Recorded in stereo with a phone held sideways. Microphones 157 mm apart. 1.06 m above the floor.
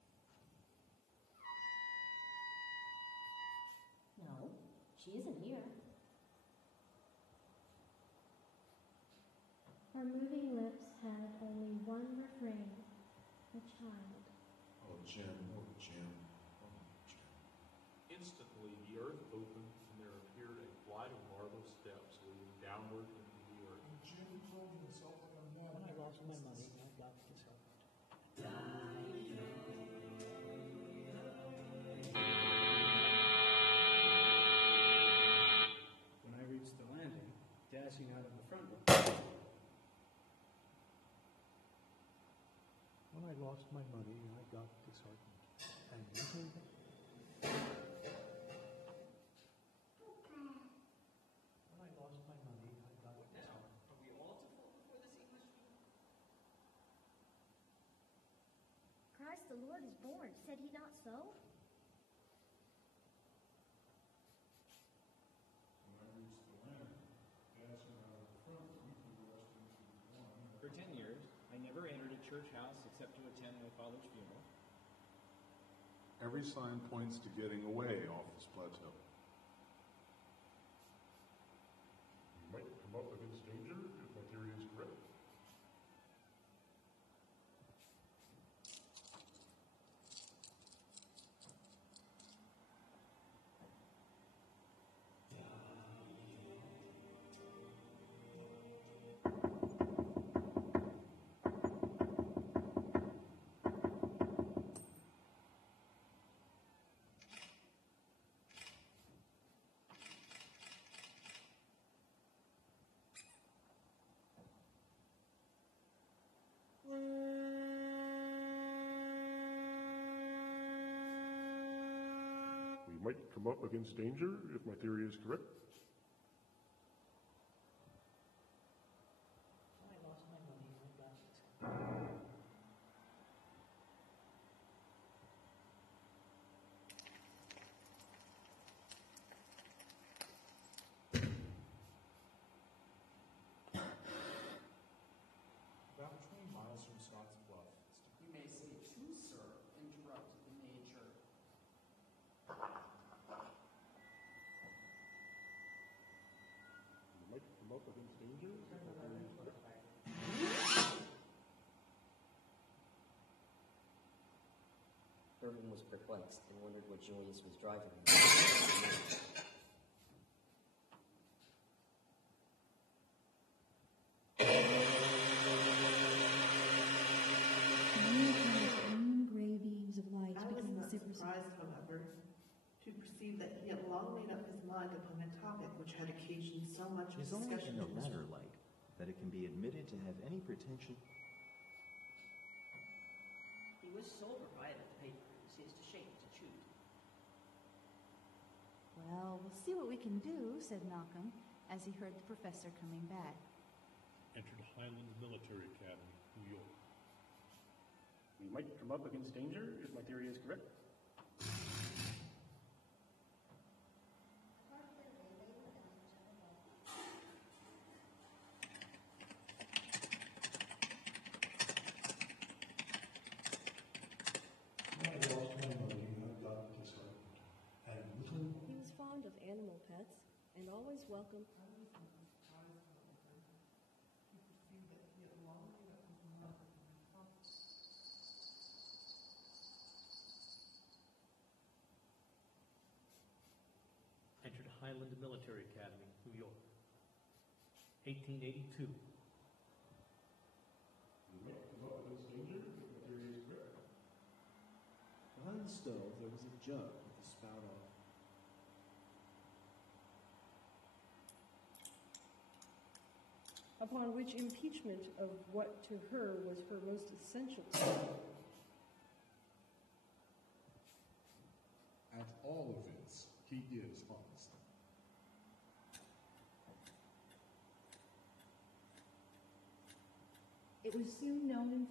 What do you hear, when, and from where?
1.3 s a trumpet: 85° left, 7.5 m
4.2 s a woman speaking: 40° left (ahead or behind), 2.5 m
9.9 s a woman speaking: 40° left (ahead or behind), 1.5 m
14.8 s a man speaking: 45° left (ahead or behind), 4 m
18.1 s a man speaking: 5° left (ahead or behind), 3.5 m
23.8 s a woman speaking: 55° left (ahead or behind), 5.5 m
25.7 s a man speaking: 45° left (ahead or behind), 1.4 m
28.4 s singing: 10° left (ahead or behind), 3 m
32.1 s a buzzer: 20° right (ahead or behind), 0.9 m
36.2 s a man speaking: 75° left (ahead or behind), 1.8 m
38.9 s a thud: centre (ahead or behind), 0.8 m
43.1 s a man speaking: 25° left (ahead or behind), 0.8 m
45.6 s dishes clattering: 65° left (ahead or behind), 3 m
50.0 s a child speaking: centre (ahead or behind), 8.5 m
51.7 s a man speaking: 5° right (ahead or behind), 3.5 m
53.2 s a man speaking: 75° left (ahead or behind), 4 m
59.1 s a woman speaking: 10° left (ahead or behind), 1.4 m
65.8 s a man speaking: 75° left (ahead or behind), 7.5 m
70.6 s a man speaking: 45° left (ahead or behind), 1.1 m
76.2 s a man speaking: 30° right (ahead or behind), 1.2 m
82.3 s a man speaking: 10° right (ahead or behind), 3 m
88.6 s chewing: 30° right (ahead or behind), 1.0 m
95.3 s singing: 45° left (ahead or behind), 2.5 m
99.2 s knocking: 15° right (ahead or behind), 1.4 m
104.8 s a dropped coin: 15° right (ahead or behind), 1.3 m
107.2 s a camera shutter: 5° right (ahead or behind), 2.5 m
113.1 s a squeak: centre (ahead or behind), 2 m
116.8 s a flute: 45° right (ahead or behind), 0.7 m
122.9 s a man speaking: 10° right (ahead or behind), 0.7 m
129.8 s a man speaking: 85° left, 4 m
131.6 s boiling: 45° left (ahead or behind), 7 m
136.9 s frying: 55° left (ahead or behind), 1.1 m
141.1 s a thud: 75° left (ahead or behind), 1.8 m
143.7 s breathing: 50° left (ahead or behind), 1.0 m
145.9 s a man speaking: 35° left (ahead or behind), 3 m
148.2 s a woman speaking: 10° right (ahead or behind), 2.5 m
152.5 s running footsteps: centre (ahead or behind), 3.5 m; by 153.5 s 10° left (ahead or behind), 3 m
154.0 s a flute: 15° left (ahead or behind), 6.5 m
157.1 s a man speaking: 60° left (ahead or behind), 0.8 m
158.5 s a man speaking: 5° left (ahead or behind), 4.5 m
160.1 s a zipper: 5° left (ahead or behind), 1.0 m
165.4 s a man speaking: 40° right (ahead or behind), 1.5 m
168.1 s breaking glass: 70° left (ahead or behind), 2 m
174.4 s a blender: 45° right (ahead or behind), 1.2 m
177.9 s a woman speaking: 55° right (ahead or behind), 1.4 m
180.3 s a woman speaking: 55° left (ahead or behind), 4 m
187.2 s a man speaking: centre (ahead or behind), 0.9 m
191.1 s a flute: 75° left (ahead or behind), 2.0 m
193.8 s a man speaking: 70° left (ahead or behind), 2.5 m
199.0 s a woman speaking: centre (ahead or behind), 0.8 m
204.3 s a man speaking: 55° right (ahead or behind), 0.8 m
208.4 s a man speaking: 15° right (ahead or behind), 1.5 m
211.4 s a drill: 15° left (ahead or behind), 4.5 m
214.6 s a woman speaking: 85° left, 5.5 m
216.7 s dishes clattering: 30° left (ahead or behind), 7.5 m
218.6 s writing: 55° left (ahead or behind), 0.8 m
224.9 s a man speaking: 50° left (ahead or behind), 9 m
228.7 s a woman speaking: 50° right (ahead or behind), 0.6 m
231.6 s a woman speaking: 65° left (ahead or behind), 7.5 m
237.4 s a bell: 85° left, 3.5 m
244.4 s a man speaking: 10° left (ahead or behind), 1.0 m
251.3 s a man speaking: 65° left (ahead or behind), 8 m
255.4 s a man speaking: 50° left (ahead or behind), 1.8 m
261.3 s crushing: 20° right (ahead or behind), 1.9 m
263.8 s a woman speaking: 55° right (ahead or behind), 0.9 m
267.7 s a door slam: 75° left (ahead or behind), 5.5 m
272.1 s a man speaking: 80° left, 2.0 m
275.9 s scissors: 5° right (ahead or behind), 2 m
280.8 s a woman speaking: 60° left (ahead or behind), 1.0 m